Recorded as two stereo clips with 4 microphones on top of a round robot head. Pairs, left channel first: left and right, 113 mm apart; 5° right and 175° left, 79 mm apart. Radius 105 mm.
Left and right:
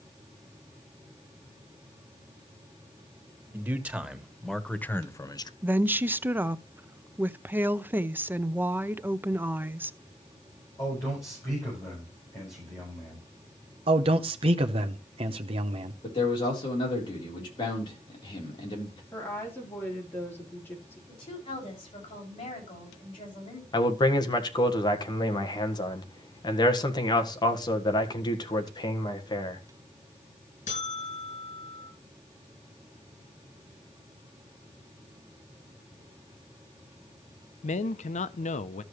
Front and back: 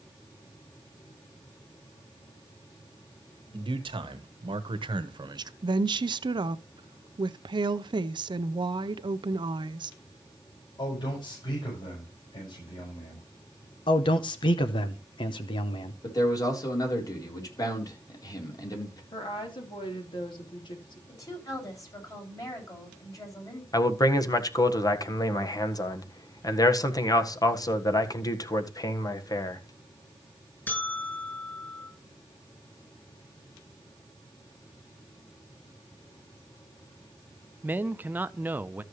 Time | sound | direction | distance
3.5 | a man speaking | 165° right | 1.7 m
5.6 | a woman speaking | 165° right | 0.7 m
10.8 | a man speaking | 25° left | 6.5 m
13.9 | a man speaking | 40° right | 0.8 m
16.0 | a man speaking | 35° left | 4 m
19.1 | a woman speaking | 15° left | 4 m
21.1 | a woman speaking | 40° left | 6.5 m
23.7 | a man speaking | 35° left | 1.5 m
30.7 | a buzzer | 60° left | 6.5 m
37.6 | a man speaking | 105° left | 0.7 m